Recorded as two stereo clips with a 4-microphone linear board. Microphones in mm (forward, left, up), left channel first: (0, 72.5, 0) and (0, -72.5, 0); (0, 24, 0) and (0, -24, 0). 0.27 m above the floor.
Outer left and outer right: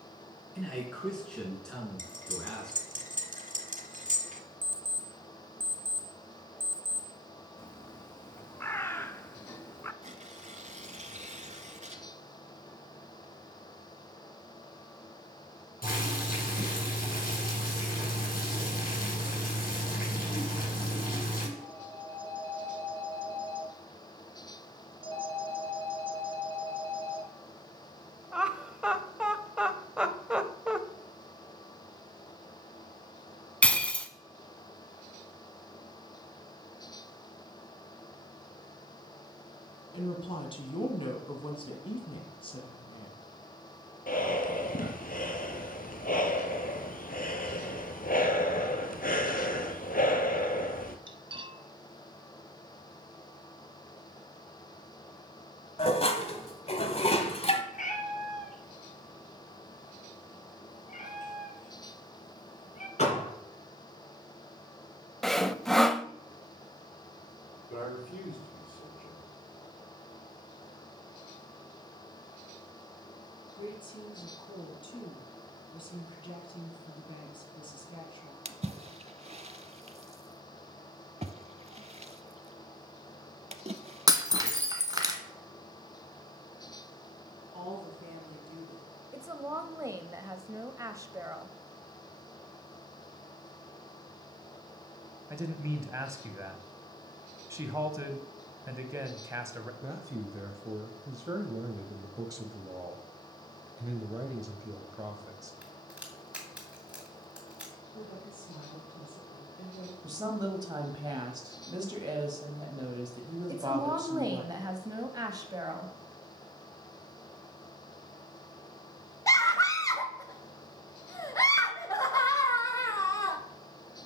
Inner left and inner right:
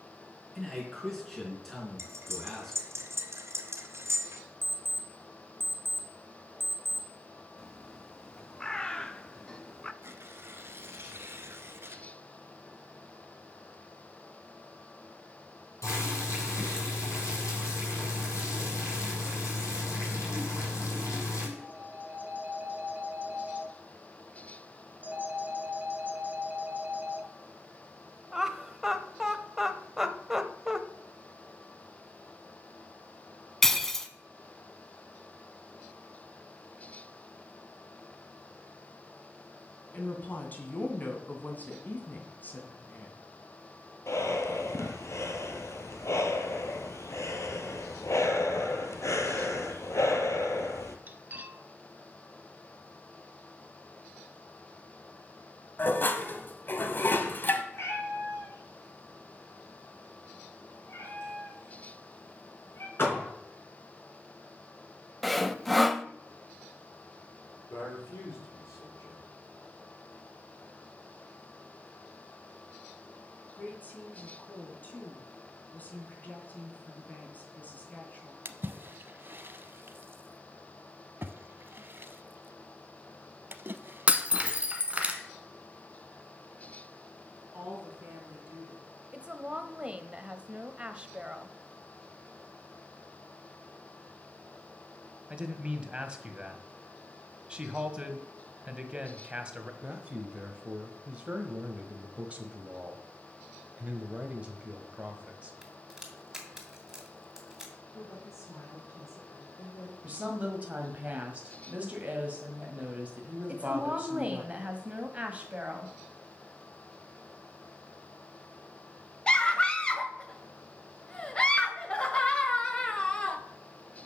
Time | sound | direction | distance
0.6 | a man speaking | 5° left (ahead or behind) | 4 m
2.0 | cutlery clinking | 65° right (ahead or behind) | 1.9 m
4.6 | an alarm clock | 55° right (ahead or behind) | 1.5 m
7.6 | a bird | 15° left (ahead or behind) | 0.5 m
10.0 | tearing paper | 55° right (ahead or behind) | 1.4 m
15.8 | boiling | 85° left | 6.5 m
21.6 | a phone ringing | 35° right (ahead or behind) | 2.0 m
28.3 | laughter | 5° right (ahead or behind) | 0.9 m
33.6 | breaking glass | 10° left (ahead or behind) | 0.9 m
39.9 | a woman speaking | 35° left (ahead or behind) | 2.5 m
44.1 | breathing | 80° left | 1.2 m
51.1 | cutlery clinking | 35° right (ahead or behind) | 0.7 m
55.8 | dishes clattering | 45° left (ahead or behind) | 1.2 m
57.7 | a cat meowing | 60° left (ahead or behind) | 2.5 m
63.0 | a door slam | 50° left (ahead or behind) | 2.5 m
65.2 | sawing | centre (ahead or behind) | 0.6 m
67.7 | a man speaking | 75° left (ahead or behind) | 6 m
73.5 | a woman speaking | 35° left (ahead or behind) | 3 m
78.5 | a splash | 45° right (ahead or behind) | 0.7 m
84.1 | breaking glass | 25° right (ahead or behind) | 1.3 m
87.5 | a woman speaking | 35° right (ahead or behind) | 2.5 m
89.1 | a woman speaking | 20° right (ahead or behind) | 0.9 m
95.3 | a man speaking | 20° right (ahead or behind) | 1.4 m
99.8 | a man speaking | 25° right (ahead or behind) | 1.2 m
105.6 | a crack | 10° right (ahead or behind) | 2 m
107.9 | a woman speaking | 75° left (ahead or behind) | 5 m
110.0 | a woman speaking | 30° right (ahead or behind) | 1.6 m
113.5 | a woman speaking | 25° right (ahead or behind) | 1.9 m
119.3 | a scream | 20° left (ahead or behind) | 1.0 m